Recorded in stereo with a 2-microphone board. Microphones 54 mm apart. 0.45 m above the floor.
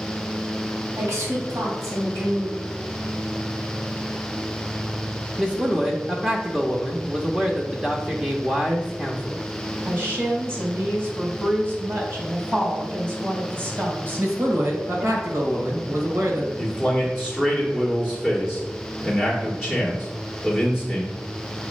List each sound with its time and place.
1.0 s a woman speaking: 60° right (ahead or behind), 2.5 m
5.4 s a man speaking: 15° right (ahead or behind), 0.9 m
9.8 s a woman speaking: 45° right (ahead or behind), 2.5 m
14.2 s a man speaking: 55° right (ahead or behind), 1.9 m
16.6 s a man speaking: 10° right (ahead or behind), 1.6 m